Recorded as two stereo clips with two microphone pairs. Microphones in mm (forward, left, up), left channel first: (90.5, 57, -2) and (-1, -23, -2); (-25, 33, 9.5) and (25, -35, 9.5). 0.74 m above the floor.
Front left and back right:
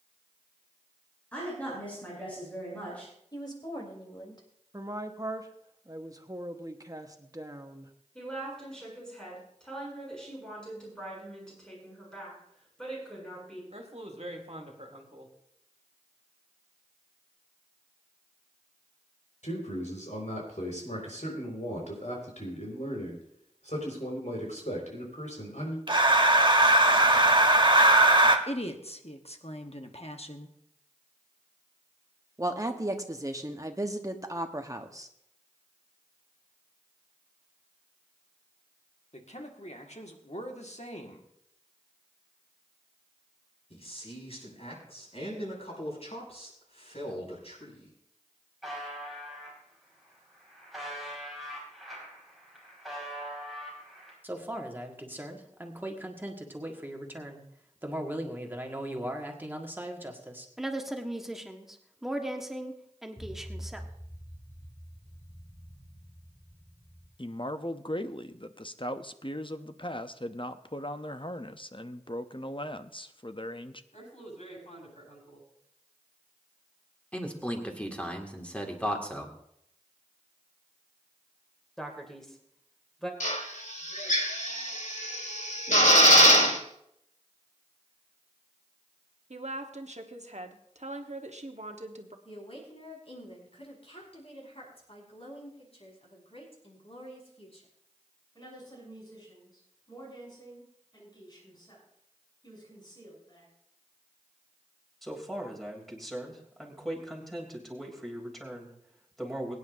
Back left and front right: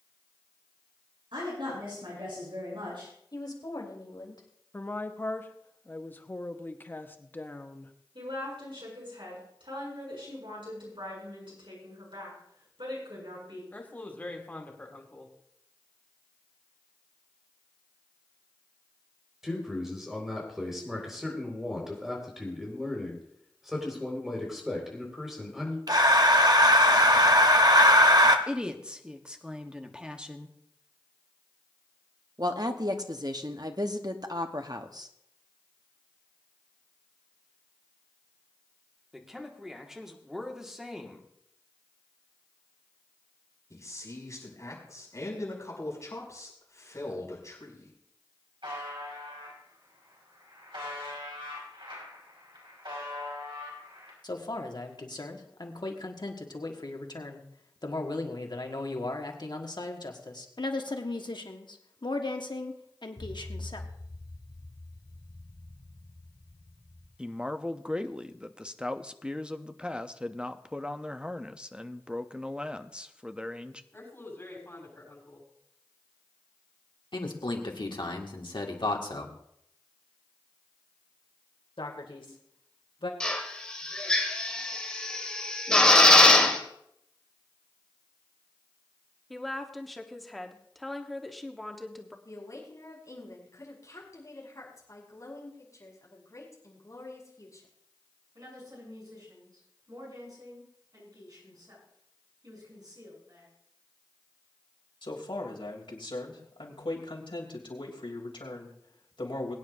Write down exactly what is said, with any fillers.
I have not missed my dresses very much. He was born in England. For my part, I was horribly cast down. He laughed and shook his head, telling her that she wanted to bribe him into taking her back, but it could not be. Ursula was very fond of her uncle. Two bruises on that place mark a certain want of aptitude in learning, such as one might expect in a person un- Idiots, he exclaimed in a passion. While at the exposition, I visited the Opera House. The chemical reactions were the same. He seized an axe and in a couple of chops felled a tree. So far as I am concerned, I'm quite contented to wait for your return, the more willingly that I know you are acting on the side of justice. Another set of musicians, more dancing, and Guiche himself. He marveled greatly that the stout spears of the past had not put on their harness and broken a lance for their ancient... Ursula was very fond of her uncle. Amos blinked a few times and said he thought so. Socrates. But... He laughed and shook his head, telling her that she wanted to... The Awakener of England could have captivated hearts by glowing pictures of a great and glorious future. Another set of musicians, more dancing, and Guiche himself. He was concealed there. So far as I am concerned, I'm quite contented to wait for your return, the more...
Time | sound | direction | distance
1.3 | a woman speaking | 40° right | 6.5 m
3.3 | a woman speaking | 95° left | 3.5 m
4.7 | a woman speaking | 175° left | 1.0 m
8.2 | a woman speaking | 45° right | 7.5 m
13.7 | a man speaking | 165° right | 1.9 m
19.4 | a man speaking | 30° left | 4.5 m
25.9 | breathing | 90° right | 1.0 m
28.5 | a woman speaking | 25° left | 1.1 m
32.4 | a woman speaking | 80° right | 1.0 m
39.1 | a man speaking | 30° left | 1.7 m
43.7 | a man speaking | 75° left | 6 m
48.6 | a buzzer | 50° right | 5 m
54.2 | a man speaking | 145° left | 1.6 m
60.6 | a woman speaking | 130° left | 1.3 m
63.2 | an explosion | 100° left | 1.7 m
67.2 | a man speaking | 20° left | 0.6 m
73.9 | a man speaking | 60° left | 8.5 m
77.1 | a man speaking | 120° left | 1.9 m
81.8 | a man speaking | 125° left | 2.5 m
83.2 | a drill | 45° left | 1.9 m
89.3 | a woman speaking | 145° right | 1.2 m
92.2 | a woman speaking | 75° left | 5 m
98.3 | a woman speaking | 15° right | 8 m
105.0 | a man speaking | 130° left | 3 m